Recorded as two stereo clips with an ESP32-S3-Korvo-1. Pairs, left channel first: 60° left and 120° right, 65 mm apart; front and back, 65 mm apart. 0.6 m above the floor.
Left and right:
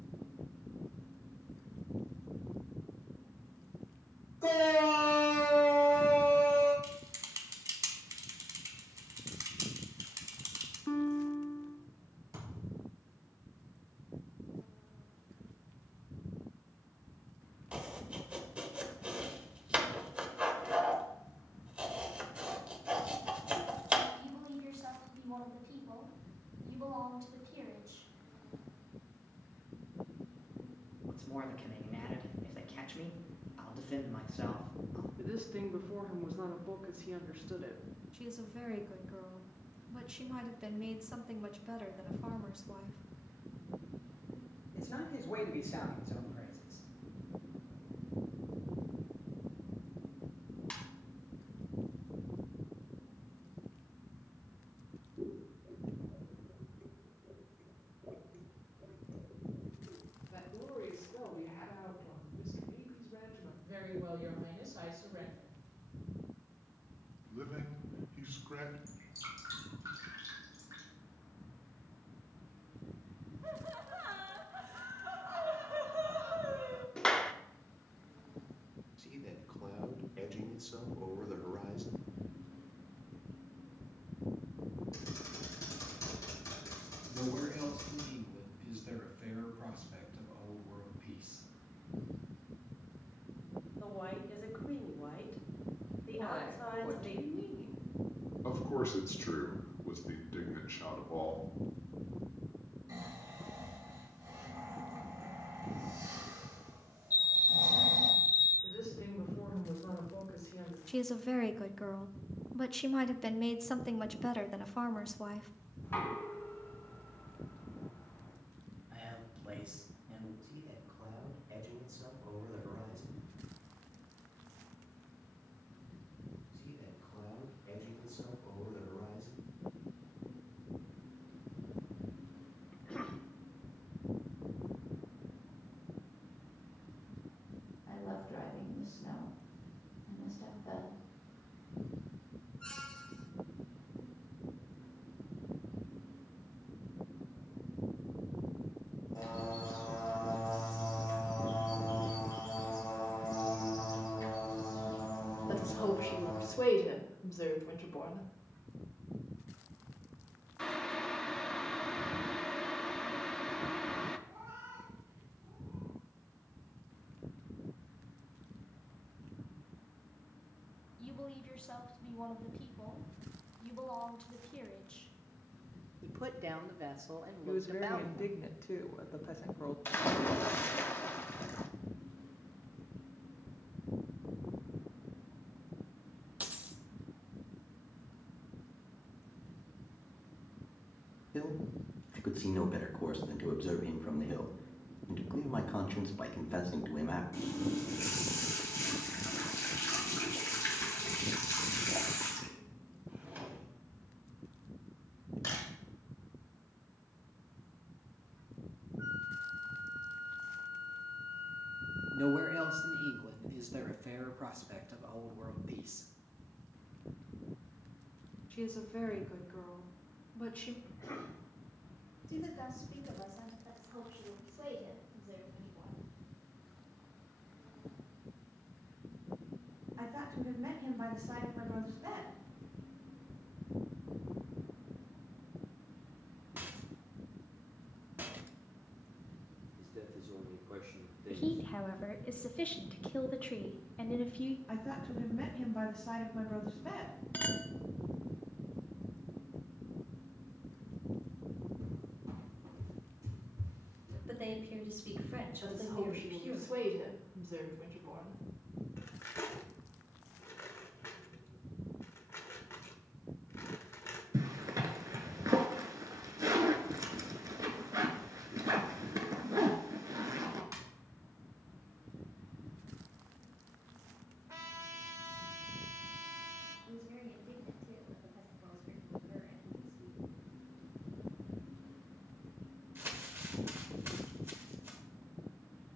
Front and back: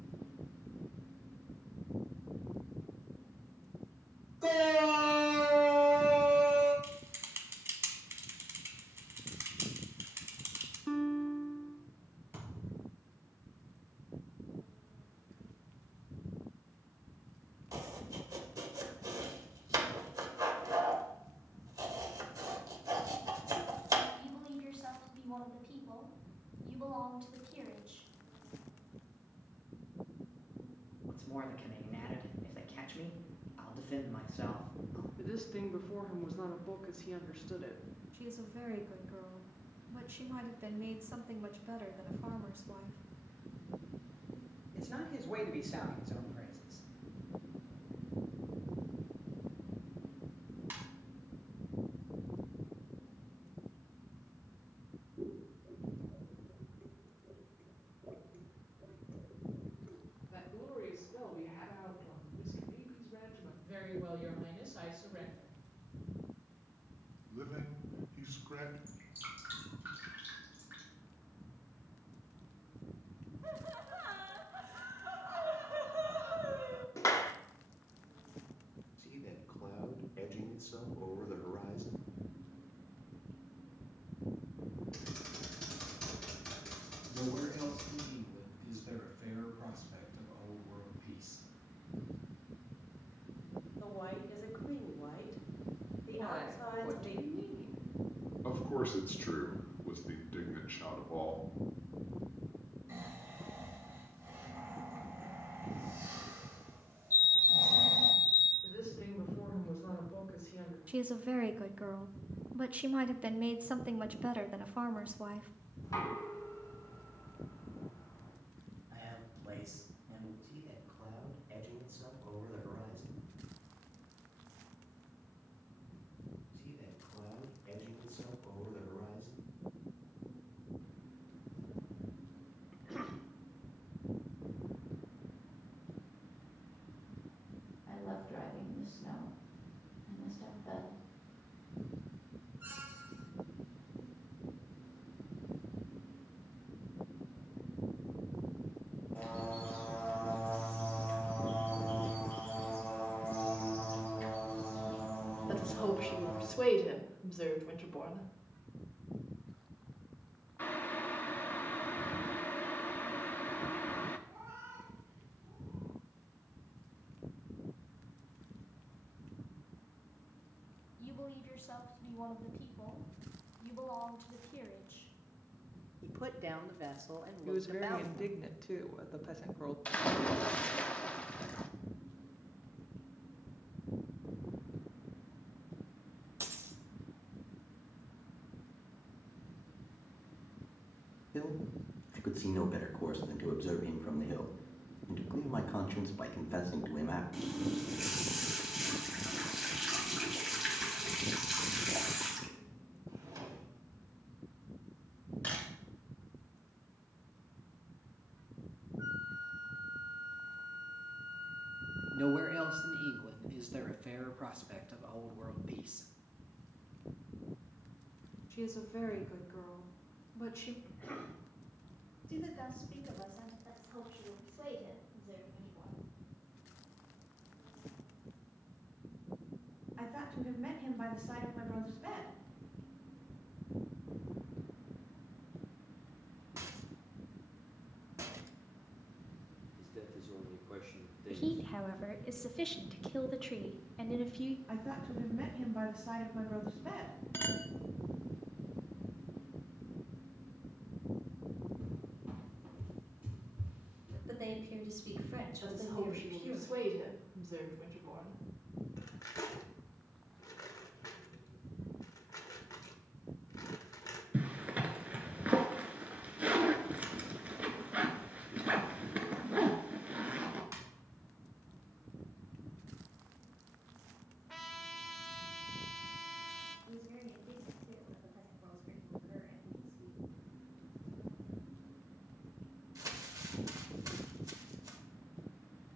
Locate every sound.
4.4 s a shout: 95° left, 3.5 m
6.8 s typing on a keyboard: 135° right, 1.2 m
10.9 s a guitar: 95° left, 0.9 m
12.3 s a thud: 130° right, 4 m
17.7 s chopping: 170° left, 1.3 m
24.2 s a woman speaking: 110° right, 3 m
31.1 s a man speaking: 15° left, 1.3 m
35.2 s a woman speaking: 70° right, 1.2 m
38.1 s a woman speaking: 170° left, 1.2 m
44.8 s a man speaking: 90° left, 4.5 m
50.7 s a ringtone: 130° left, 2.5 m
55.2 s scissors: 150° right, 1.1 m
60.3 s a woman speaking: 40° left, 4.5 m
63.6 s a woman speaking: 115° right, 6 m
67.3 s a man speaking: 165° right, 1.6 m
68.9 s dripping: 125° right, 5 m
73.4 s laughter: 150° right, 0.8 m
77.0 s a clap: 15° right, 0.6 m
79.0 s a man speaking: 35° right, 1.6 m
84.9 s typing on a keyboard: 80° left, 5.5 m
87.1 s a man speaking: 175° left, 4.5 m
93.8 s a woman speaking: 5° left, 2.5 m
96.2 s a woman speaking: 110° left, 1.3 m
98.4 s a man speaking: 50° left, 2.0 m
102.9 s snoring: 135° right, 4 m
107.1 s a fire alarm: 165° right, 2.5 m
108.6 s a woman speaking: 40° left, 6 m
110.9 s a woman speaking: 140° left, 0.6 m
115.8 s knocking: 10° left, 2.5 m
118.9 s a man speaking: 170° left, 3 m
120.4 s a man speaking: 130° right, 4.5 m
126.5 s a man speaking: 55° left, 4.5 m
132.7 s a cough: 100° left, 1.0 m
137.9 s a woman speaking: 55° left, 4.5 m
142.6 s a squeak: 130° left, 0.9 m
149.2 s a bird: 60° left, 2.5 m
155.5 s a woman speaking: 75° left, 2 m
160.6 s boiling: 10° right, 0.6 m
164.3 s a cat meowing: 145° right, 5.5 m
171.0 s a woman speaking: straight ahead, 1.1 m
176.0 s a woman speaking: 150° right, 1.0 m
177.4 s a woman speaking: 80° left, 1.0 m
179.8 s a splash: 50° left, 0.7 m
186.4 s a dropped coin: 170° right, 0.8 m
191.3 s a man speaking: 15° left, 1.4 m
197.3 s a running tap: 95° left, 2 m
203.1 s a drawer: 175° right, 2 m
205.4 s a camera shutter: 60° left, 2.5 m
209.0 s a flute: 160° right, 0.8 m
212.1 s a man speaking: 120° right, 0.8 m
218.5 s a woman speaking: 5° left, 1.5 m
220.8 s a cough: 60° left, 3.5 m
222.3 s a woman speaking: 65° left, 3 m
223.7 s a woman speaking: 130° right, 3.5 m
230.0 s a woman speaking: 110° right, 5 m
236.6 s a rattle: 170° right, 0.6 m
239.8 s a man speaking: 105° right, 0.9 m
241.3 s a woman speaking: 75° left, 0.9 m
244.7 s a woman speaking: 125° left, 1.3 m
247.3 s a clink: 20° left, 0.6 m
251.8 s a cupboard door: 115° right, 5 m
254.3 s a woman speaking: 170° right, 3 m
255.6 s a woman speaking: 160° right, 5 m
259.0 s cutlery clinking: 15° left, 0.8 m
264.3 s a zipper: 115° right, 1.2 m
270.7 s a ringtone: 145° right, 2.5 m
274.5 s a trumpet: 90° right, 1.1 m
276.9 s a woman speaking: 145° right, 3 m
282.9 s crumpling: 170° right, 1.4 m